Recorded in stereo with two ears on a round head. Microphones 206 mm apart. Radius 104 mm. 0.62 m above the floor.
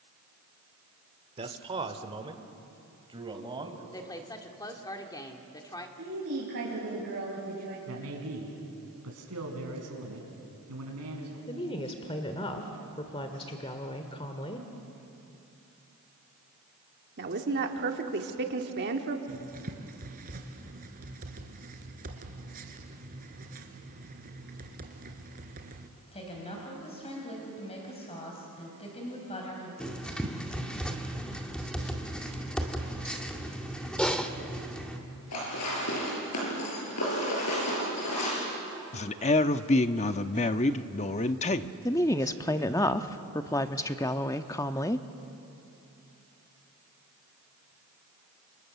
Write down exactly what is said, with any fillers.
Thus paused a moment, drew a long. They played such a close guarded game. The try. Really, cried the little girl as the joy. That may be, but still there is a limit. And when a man is. The meaning is plain enough, replied Mister Galloway calmly. Now isn't that perfectly spick and span for... Take enough of the strained liquid to make a sauce and thicken with butter and... With an air of being neither married nor entailed. The meaning is plain enough, replied Mister Galloway calmly.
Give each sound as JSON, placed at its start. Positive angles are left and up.
{"t": 1.4, "sound": "a man speaking", "side_deg": -25, "distance_m": 1.4}
{"t": 3.9, "sound": "a woman speaking", "side_deg": 20, "distance_m": 2.0}
{"t": 6.0, "sound": "a woman speaking", "side_deg": -55, "distance_m": 4.5}
{"t": 7.9, "sound": "a man speaking", "side_deg": -75, "distance_m": 5.5}
{"t": 11.5, "sound": "a woman speaking", "side_deg": 25, "distance_m": 1.6}
{"t": 17.2, "sound": "a woman speaking", "side_deg": -45, "distance_m": 1.9}
{"t": 19.3, "sound": "writing", "side_deg": -40, "distance_m": 2.5}
{"t": 26.1, "sound": "a woman speaking", "side_deg": 30, "distance_m": 4.5}
{"t": 29.8, "sound": "writing", "side_deg": 5, "distance_m": 1.9}
{"t": 34.0, "sound": "typing on a keyboard", "side_deg": 5, "distance_m": 1.2}
{"t": 35.3, "sound": "dishes clattering", "side_deg": 85, "distance_m": 8.0}
{"t": 38.9, "sound": "a man speaking", "side_deg": 30, "distance_m": 0.7}
{"t": 41.9, "sound": "a woman speaking", "side_deg": 15, "distance_m": 0.7}